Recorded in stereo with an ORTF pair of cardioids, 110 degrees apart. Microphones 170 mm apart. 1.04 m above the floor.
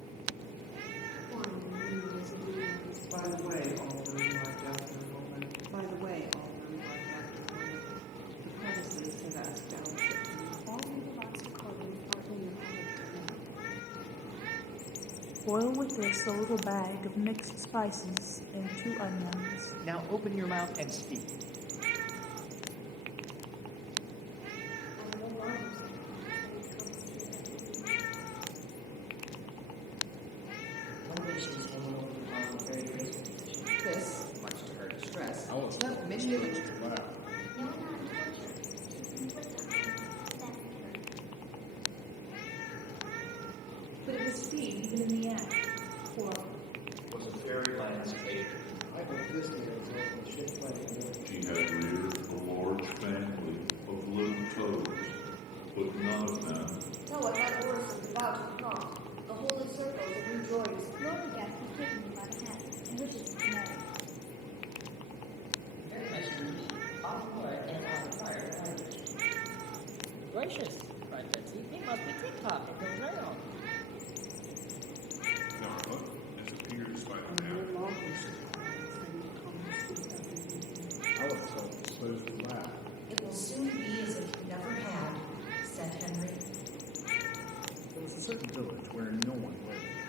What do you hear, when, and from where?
1.1 s a woman speaking: 5° left, 3 m; by 3.0 s 40° left, 1.9 m
3.1 s a woman speaking: 20° left, 2.5 m
5.7 s a woman speaking: 50° right, 1.1 m
10.7 s a woman speaking: 25° left, 1.9 m
15.5 s a woman speaking: 15° left, 0.7 m
19.8 s a man speaking: 5° right, 0.8 m
25.0 s a woman speaking: 55° left, 2 m
31.1 s a man speaking: 35° left, 4.5 m
33.8 s a man speaking: straight ahead, 1.6 m
35.5 s a man speaking: 45° left, 1.6 m
37.5 s a woman speaking: 5° left, 4 m
44.1 s a woman speaking: 65° right, 1.1 m
47.0 s a man speaking: 25° left, 5 m
48.9 s a man speaking: 55° left, 2.5 m
51.2 s a man speaking: 65° left, 2.5 m
57.1 s a woman speaking: 30° right, 1.7 m
61.0 s a woman speaking: 10° right, 1.2 m
65.8 s a woman speaking: 30° left, 5 m
70.3 s a man speaking: 40° right, 0.9 m
75.6 s a man speaking: 65° left, 1.8 m
77.2 s a woman speaking: 15° right, 2.0 m
81.2 s a man speaking: 40° left, 1.3 m
83.1 s a woman speaking: straight ahead, 4.5 m
88.0 s a man speaking: 15° left, 1.4 m